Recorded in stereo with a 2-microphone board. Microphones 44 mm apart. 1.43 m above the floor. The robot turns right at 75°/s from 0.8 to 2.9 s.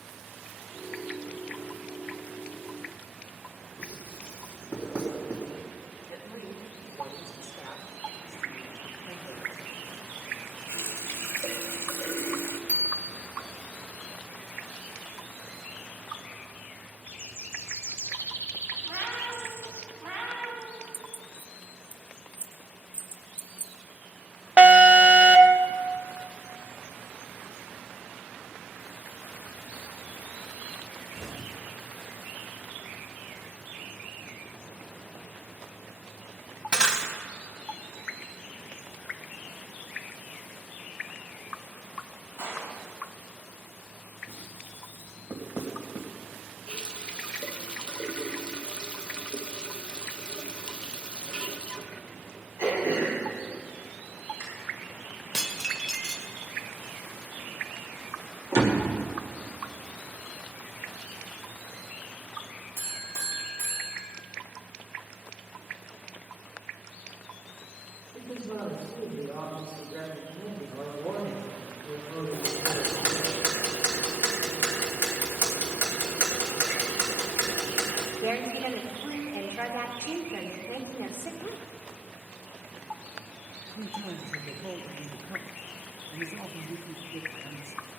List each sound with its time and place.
3.8 s writing: 40° right (ahead or behind), 3 m
6.1 s a woman speaking: 75° right (ahead or behind), 2.5 m
10.7 s a running tap: 65° left (ahead or behind), 1.0 m
12.7 s a bicycle bell: 40° right (ahead or behind), 2.5 m
17.1 s a bird: 60° left (ahead or behind), 0.9 m
18.8 s a cat meowing: 80° right, 4.5 m
20.9 s keys jangling: 45° left (ahead or behind), 0.8 m
24.6 s an alarm: 25° right (ahead or behind), 0.6 m
31.2 s an explosion: 10° right (ahead or behind), 1.3 m
36.7 s breaking glass: 20° right (ahead or behind), 1.5 m
42.4 s a gunshot: 70° right (ahead or behind), 3 m
44.3 s writing: 55° right (ahead or behind), 2.5 m
46.7 s a running tap: 25° left (ahead or behind), 0.6 m
52.6 s throat clearing: 75° right (ahead or behind), 5.5 m
55.3 s dishes clattering: 5° left (ahead or behind), 1.3 m
58.5 s a door slam: 80° right, 2.5 m
62.8 s a buzzer: 80° right, 5.5 m
68.1 s a man speaking: 75° right (ahead or behind), 3.5 m
72.3 s ticking: 50° right (ahead or behind), 3 m
78.2 s a woman speaking: 50° right (ahead or behind), 1.6 m
81.4 s a gasp: 40° left (ahead or behind), 0.5 m
83.8 s a man speaking: 85° right, 1.1 m